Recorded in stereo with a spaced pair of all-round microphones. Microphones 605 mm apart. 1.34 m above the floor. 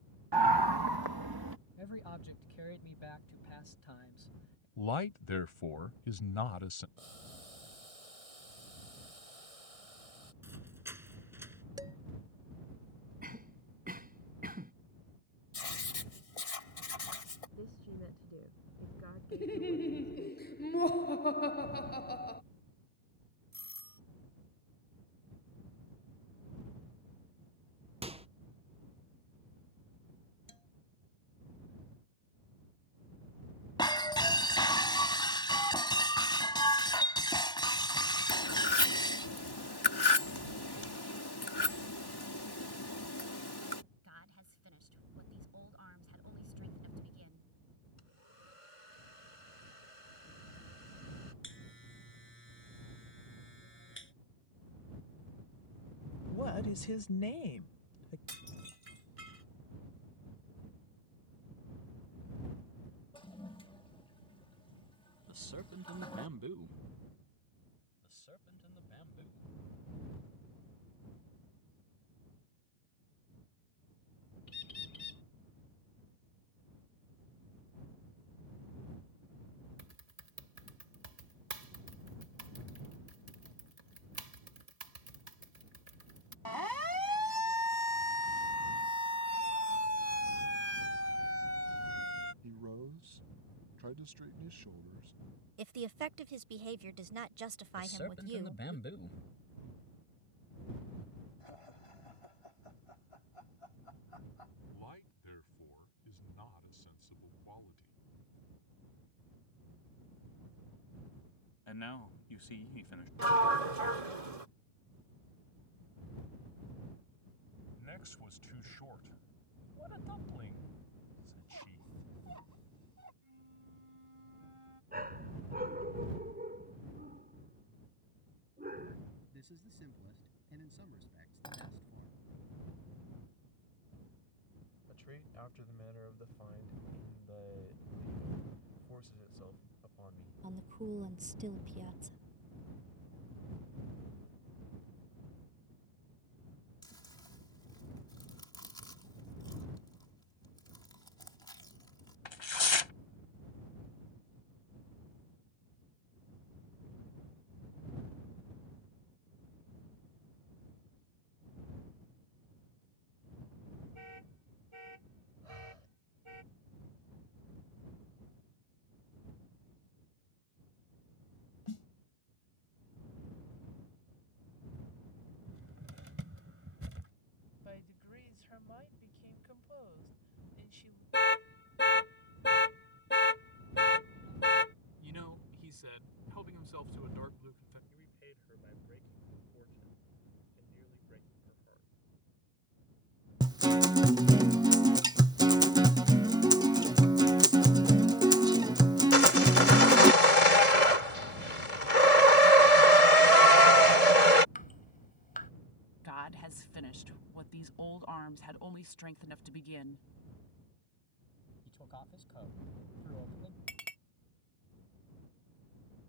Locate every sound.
0.3 s a scream: 45° right (ahead or behind); by 1.6 s 35° right (ahead or behind)
1.8 s a man speaking: 45° left (ahead or behind)
4.8 s a man speaking: 55° left (ahead or behind)
7.0 s boiling: 65° right (ahead or behind)
10.4 s a squeak: 5° right (ahead or behind)
11.8 s dishes clattering: 5° right (ahead or behind)
13.2 s a cough: 15° right (ahead or behind)
15.5 s writing: 65° left (ahead or behind)
17.6 s a woman speaking: 70° right (ahead or behind)
19.3 s laughter: 15° left (ahead or behind)
23.5 s a doorbell: 75° right (ahead or behind)
28.0 s a microwave: 10° right (ahead or behind)
30.5 s a man speaking: 60° left (ahead or behind)
33.8 s breaking glass: 5° left (ahead or behind)
38.3 s cutlery clinking: 40° left (ahead or behind)
44.0 s a woman speaking: 25° right (ahead or behind)
48.0 s a hair dryer: 55° left (ahead or behind)
51.4 s a buzzer: 20° left (ahead or behind)
56.3 s a woman speaking: 85° left
58.3 s dishes clattering: 60° right (ahead or behind)
63.1 s a toilet flushing: 10° left (ahead or behind)
65.3 s a man speaking: 35° right (ahead or behind)
68.0 s a man speaking: 85° left
74.5 s a bird: 65° left (ahead or behind)
79.8 s typing on a keyboard: 75° right (ahead or behind)
86.5 s a siren: 35° left (ahead or behind); by 92.3 s 20° left (ahead or behind)
92.4 s a man speaking: 40° right (ahead or behind)
95.6 s a woman speaking: 60° right (ahead or behind)
97.8 s a man speaking: 15° left (ahead or behind)
101.4 s laughter: 55° left (ahead or behind)
104.7 s a man speaking: 45° left (ahead or behind)
111.7 s a man speaking: 50° left (ahead or behind)
113.2 s a sliding door: 70° right (ahead or behind)
117.8 s a man speaking: 60° left (ahead or behind)
121.4 s a squeak: 30° right (ahead or behind)
123.2 s a flute: 55° right (ahead or behind)
124.9 s a dog barking: 15° right (ahead or behind)
129.3 s a man speaking: 15° right (ahead or behind)
131.4 s cutlery clinking: 10° left (ahead or behind)
134.9 s a man speaking: 80° left
140.4 s a woman speaking: 10° right (ahead or behind)
146.8 s chewing: 5° left (ahead or behind)
152.2 s tearing paper: 50° left (ahead or behind)
163.9 s an alarm: 50° right (ahead or behind)
165.4 s breathing: 65° right (ahead or behind)
171.7 s a snare drum: 55° left (ahead or behind)
175.5 s a cupboard door: 20° right (ahead or behind)
177.6 s a woman speaking: 50° left (ahead or behind)
181.1 s an alarm: 15° left (ahead or behind)
185.0 s a man speaking: 35° right (ahead or behind)
187.9 s a man speaking: 20° left (ahead or behind)
193.4 s a guitar: 5° right (ahead or behind)
199.1 s sawing: 80° left
204.6 s dripping: 15° left (ahead or behind)
206.0 s a woman speaking: 40° left (ahead or behind)
211.7 s a man speaking: 10° left (ahead or behind)
213.7 s a clink: centre (ahead or behind)